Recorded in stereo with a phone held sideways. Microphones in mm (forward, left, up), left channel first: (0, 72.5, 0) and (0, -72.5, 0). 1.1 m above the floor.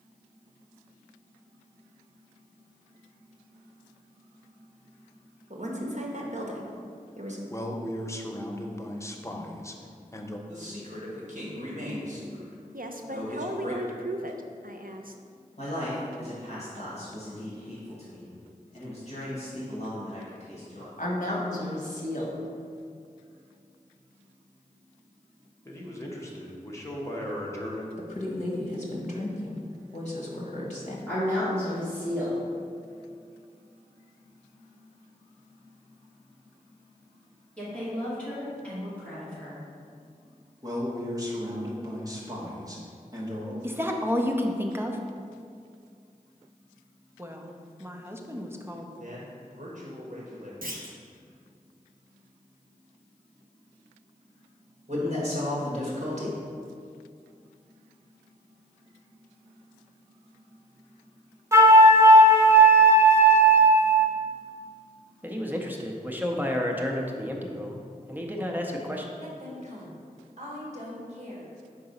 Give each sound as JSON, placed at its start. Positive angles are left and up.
{"t": 5.5, "sound": "a woman speaking", "side_deg": -55, "distance_m": 0.9}
{"t": 7.5, "sound": "a man speaking", "side_deg": 20, "distance_m": 0.6}
{"t": 10.5, "sound": "a man speaking", "side_deg": -55, "distance_m": 1.5}
{"t": 12.7, "sound": "a woman speaking", "side_deg": -70, "distance_m": 0.5}
{"t": 15.6, "sound": "a man speaking", "side_deg": 45, "distance_m": 1.6}
{"t": 21.0, "sound": "a woman speaking", "side_deg": 55, "distance_m": 1.4}
{"t": 25.6, "sound": "a man speaking", "side_deg": 20, "distance_m": 0.9}
{"t": 28.0, "sound": "a woman speaking", "side_deg": 50, "distance_m": 1.3}
{"t": 31.1, "sound": "a woman speaking", "side_deg": 10, "distance_m": 2.0}
{"t": 37.6, "sound": "a woman speaking", "side_deg": 10, "distance_m": 2.0}
{"t": 40.6, "sound": "a man speaking", "side_deg": -25, "distance_m": 1.2}
{"t": 43.6, "sound": "a woman speaking", "side_deg": -15, "distance_m": 0.5}
{"t": 47.2, "sound": "a woman speaking", "side_deg": -15, "distance_m": 0.6}
{"t": 49.0, "sound": "a man speaking", "side_deg": -60, "distance_m": 0.8}
{"t": 50.6, "sound": "a clunk", "side_deg": -70, "distance_m": 0.9}
{"t": 54.9, "sound": "a man speaking", "side_deg": -45, "distance_m": 1.8}
{"t": 61.5, "sound": "a flute", "side_deg": -20, "distance_m": 0.5}
{"t": 65.2, "sound": "a man speaking", "side_deg": -10, "distance_m": 0.5}
{"t": 69.2, "sound": "a woman speaking", "side_deg": -50, "distance_m": 1.7}